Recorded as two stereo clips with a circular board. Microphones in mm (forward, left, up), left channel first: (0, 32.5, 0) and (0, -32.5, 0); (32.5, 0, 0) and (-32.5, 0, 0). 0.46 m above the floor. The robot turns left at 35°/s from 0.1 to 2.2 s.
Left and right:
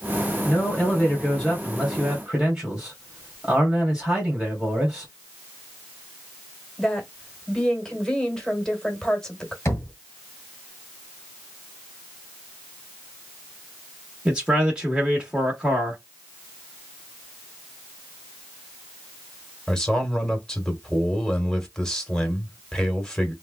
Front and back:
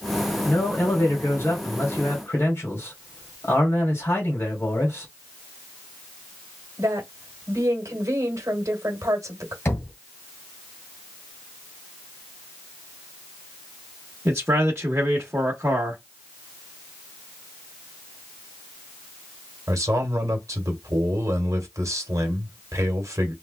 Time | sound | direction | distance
0.5 | a man speaking | 50° left | 1.7 m
6.8 | a woman speaking | 170° left | 1.3 m
9.7 | knocking | 45° left | 1.9 m
14.2 | a man speaking | 165° right | 1.1 m
19.7 | a man speaking | 165° left | 1.2 m